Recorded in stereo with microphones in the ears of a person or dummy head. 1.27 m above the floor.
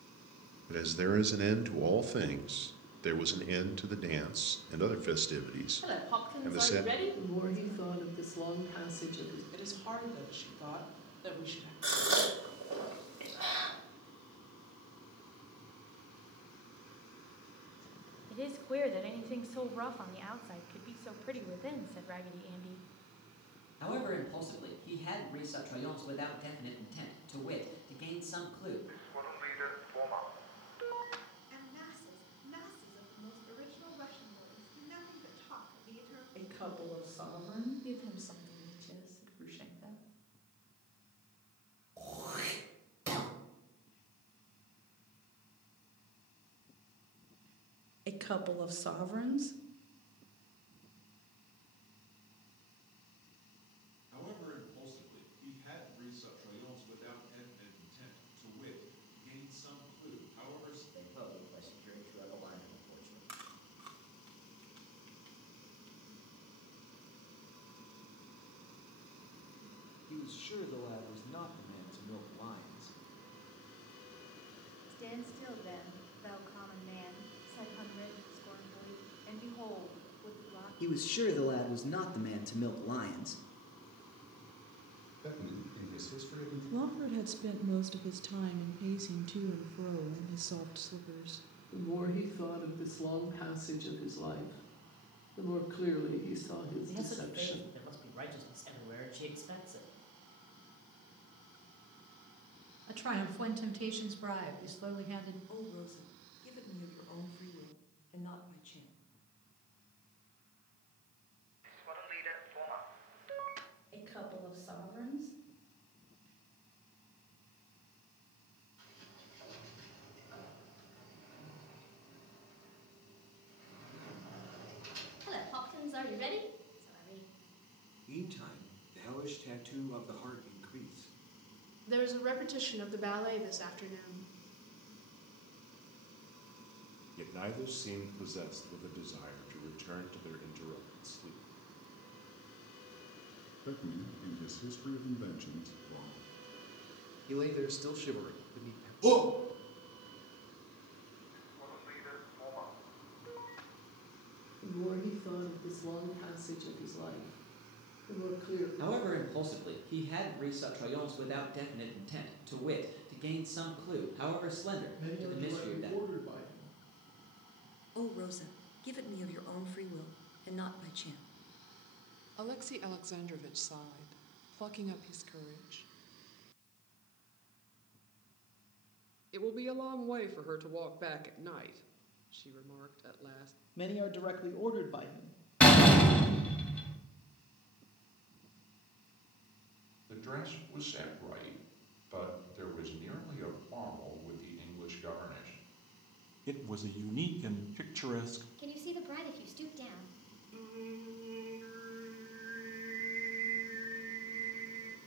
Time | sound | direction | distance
0.7 | a man speaking | 55° right (ahead or behind) | 0.6 m
5.8 | a woman speaking | 35° right (ahead or behind) | 1.6 m
7.2 | a woman speaking | 15° left (ahead or behind) | 1.5 m
9.5 | a woman speaking | 35° right (ahead or behind) | 2.5 m
11.8 | a gasp | 35° right (ahead or behind) | 2.5 m
18.3 | a woman speaking | 5° right (ahead or behind) | 1.0 m
23.8 | a man speaking | 40° left (ahead or behind) | 1.4 m
28.9 | a man speaking | 75° right (ahead or behind) | 0.8 m
31.5 | a woman speaking | 75° right (ahead or behind) | 3.5 m
36.4 | a woman speaking | 25° right (ahead or behind) | 2 m
37.8 | a woman speaking | 10° right (ahead or behind) | 1.6 m
42.0 | throat clearing | 20° right (ahead or behind) | 2.5 m
48.1 | a woman speaking | 60° right (ahead or behind) | 0.8 m
54.1 | a man speaking | 65° right (ahead or behind) | 2.5 m
60.9 | a man speaking | 75° right (ahead or behind) | 2 m
63.3 | chewing | 30° right (ahead or behind) | 1.2 m
70.1 | a man speaking | 30° left (ahead or behind) | 0.8 m
74.9 | a woman speaking | 15° left (ahead or behind) | 1.2 m
80.8 | a man speaking | 40° left (ahead or behind) | 0.5 m
85.2 | a man speaking | 35° right (ahead or behind) | 3.5 m
86.7 | a woman speaking | 70° right (ahead or behind) | 0.6 m
91.7 | a woman speaking | 10° left (ahead or behind) | 1.5 m
96.9 | a man speaking | 40° right (ahead or behind) | 1.8 m
102.9 | a woman speaking | 75° right (ahead or behind) | 1.3 m
105.5 | a woman speaking | 40° left (ahead or behind) | 0.9 m
111.6 | a man speaking | 40° right (ahead or behind) | 0.7 m
113.9 | a woman speaking | 20° right (ahead or behind) | 2.5 m
118.8 | a sliding door | 85° right | 4.5 m
125.3 | a woman speaking | 70° right (ahead or behind) | 2 m
128.1 | a man speaking | 35° right (ahead or behind) | 1.6 m
131.9 | a woman speaking | 85° right | 1.3 m
137.2 | a man speaking | 15° right (ahead or behind) | 0.6 m
143.7 | a man speaking | 45° left (ahead or behind) | 0.8 m
147.3 | a man speaking | 55° right (ahead or behind) | 1.1 m
149.0 | a shout | 70° right (ahead or behind) | 2.5 m
151.3 | a man speaking | 20° left (ahead or behind) | 0.8 m
154.6 | a woman speaking | 15° left (ahead or behind) | 1.1 m
158.8 | a man speaking | 60° right (ahead or behind) | 0.9 m
165.0 | a man speaking | 55° right (ahead or behind) | 3.5 m
167.9 | a woman speaking | 50° left (ahead or behind) | 0.6 m
172.4 | a woman speaking | 60° right (ahead or behind) | 0.6 m
179.3 | a woman speaking | 25° right (ahead or behind) | 0.5 m
183.8 | a man speaking | 30° left (ahead or behind) | 0.5 m
185.6 | a door slam | centre (ahead or behind) | 1.3 m
190.1 | a man speaking | 25° right (ahead or behind) | 2.5 m
196.5 | a man speaking | 15° right (ahead or behind) | 0.7 m
198.6 | a woman speaking | 30° right (ahead or behind) | 1.5 m
200.5 | singing | 65° right (ahead or behind) | 1.6 m